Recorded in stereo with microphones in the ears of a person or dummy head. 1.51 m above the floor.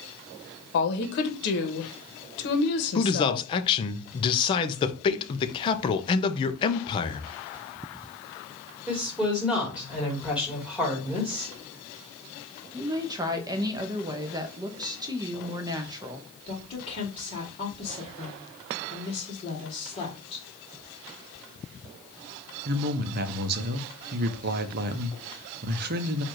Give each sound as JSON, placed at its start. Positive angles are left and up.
{"t": 0.7, "sound": "a woman speaking", "side_deg": 60, "distance_m": 1.2}
{"t": 3.0, "sound": "a man speaking", "side_deg": 25, "distance_m": 0.6}
{"t": 8.9, "sound": "a woman speaking", "side_deg": -10, "distance_m": 2.0}
{"t": 12.7, "sound": "a woman speaking", "side_deg": -20, "distance_m": 0.8}
{"t": 16.5, "sound": "a woman speaking", "side_deg": 35, "distance_m": 1.5}
{"t": 22.6, "sound": "a woman speaking", "side_deg": -55, "distance_m": 0.7}